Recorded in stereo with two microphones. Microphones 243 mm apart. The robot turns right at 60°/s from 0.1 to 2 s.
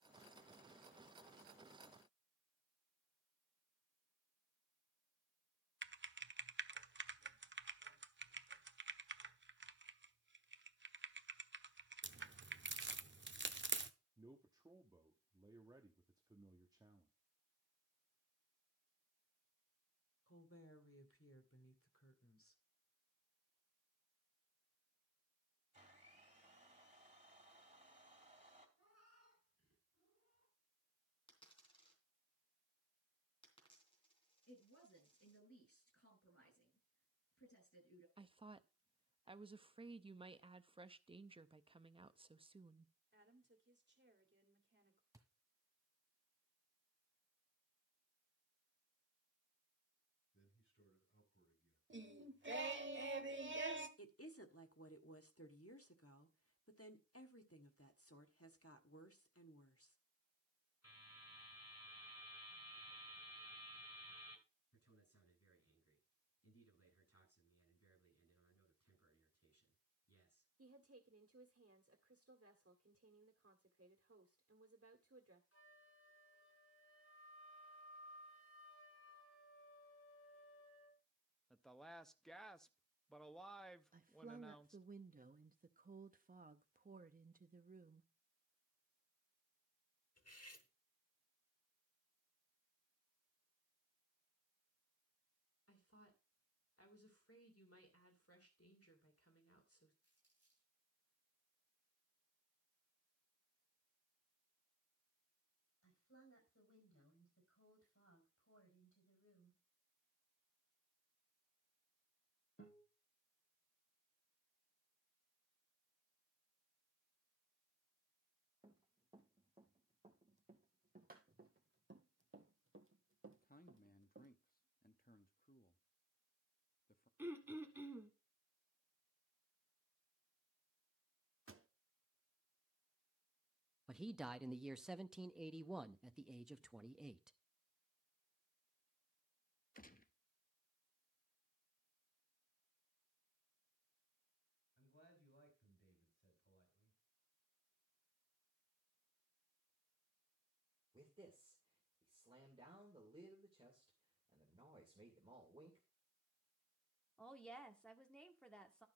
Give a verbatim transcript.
No patrol boat lay ready with its familiar challenge. Colbert reappeared beneath the curtains. It wasn't in the least compromising, protested Udo. I thought... I was afraid you might add fresh danger by coming out so soon. Adam took his chair again mechanically. Then he started upward again. It isn't like what it was thirty years ago, but then everything of that sort has got worse and worse. Her tone had sounded very angry. Indeed, of late, her talks with me had invariably ended on a note of temper and irritation. Yes. He had taken into his hands a crystal vessel containing the consecrated host and was about to address... At the last gasp, but alive, I when flung announced... up the window and the cold fog poured into the room. I thought... I was afraid you might add fresh danger by coming out so... I flung up the window and the cold fog poured into the room. Kind man drinks and turns cruel. The fr- But he died in the year seventeen eighty-one at the age of twenty-eight. I'm glad you liked him, David said politely. With this, he slammed down the lid of the chest, and the noise made them all wink. Oh yes, I was named for that song.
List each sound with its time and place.
5.8 s typing on a keyboard: 50° right (ahead or behind), 0.6 m
12.0 s a crack: 50° right (ahead or behind), 0.7 m
14.2 s a man speaking: 15° right (ahead or behind), 1.0 m
20.3 s a woman speaking: 65° left (ahead or behind), 2.0 m
25.7 s a blender: 30° right (ahead or behind), 3 m
28.8 s a cat meowing: 80° left, 5 m
31.3 s a dropped coin: 20° left (ahead or behind), 3.5 m
34.5 s a woman speaking: 70° left (ahead or behind), 9.5 m
38.2 s a woman speaking: 20° right (ahead or behind), 0.5 m
43.1 s a woman speaking: 50° right (ahead or behind), 2.5 m
45.1 s a thud: 15° right (ahead or behind), 1.5 m
50.3 s a man speaking: 55° left (ahead or behind), 6 m
51.9 s singing: 50° right (ahead or behind), 1.1 m
54.0 s a woman speaking: 70° left (ahead or behind), 1.2 m
60.8 s a buzzer: 85° left, 9.5 m
64.7 s a man speaking: 75° left (ahead or behind), 8 m
70.6 s a woman speaking: 65° right (ahead or behind), 1.9 m
75.5 s a flute: 60° left (ahead or behind), 6 m
81.5 s a woman speaking: 5° left (ahead or behind), 0.6 m
83.9 s a woman speaking: 35° right (ahead or behind), 0.6 m
90.2 s cutlery clinking: 90° left, 1.1 m
95.7 s a woman speaking: 75° left (ahead or behind), 2.5 m
100.0 s crumpling: 80° left, 7 m
105.8 s a woman speaking: 75° left (ahead or behind), 5 m
112.6 s a guitar: 60° left (ahead or behind), 5.5 m
118.6 s running footsteps: 15° right (ahead or behind), 3 m; by 124.3 s 50° right (ahead or behind), 1.6 m
123.3 s a man speaking: 35° left (ahead or behind), 0.8 m
127.2 s throat clearing: 10° right (ahead or behind), 1.4 m
131.5 s a pop: 60° right (ahead or behind), 0.7 m
133.9 s a man speaking: centre (ahead or behind), 0.6 m
139.8 s a gunshot: 35° left (ahead or behind), 0.5 m
144.8 s a man speaking: 50° left (ahead or behind), 2.5 m
150.9 s a man speaking: 20° right (ahead or behind), 2.5 m
157.2 s a woman speaking: 5° left (ahead or behind), 1.5 m